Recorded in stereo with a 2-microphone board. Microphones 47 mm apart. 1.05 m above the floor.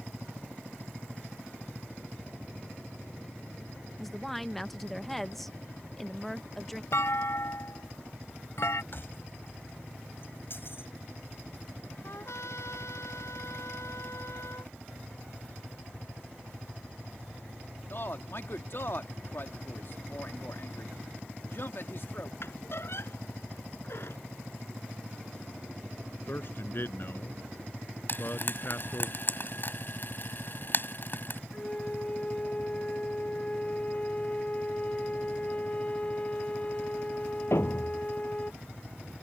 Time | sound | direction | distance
4.0 | a woman speaking | 5° left (ahead or behind) | ?
6.9 | a clunk | 75° left (ahead or behind) | ?
8.9 | keys jangling | 55° left (ahead or behind) | ?
12.0 | a trumpet | 75° left (ahead or behind) | ?
17.9 | a man speaking | 55° left (ahead or behind) | ?
22.4 | a squeak | 60° left (ahead or behind) | ?
26.3 | a man speaking | 50° left (ahead or behind) | ?
28.1 | frying | 45° left (ahead or behind) | ?
31.5 | a flute | 30° left (ahead or behind) | ?
37.5 | a thud | 65° left (ahead or behind) | ?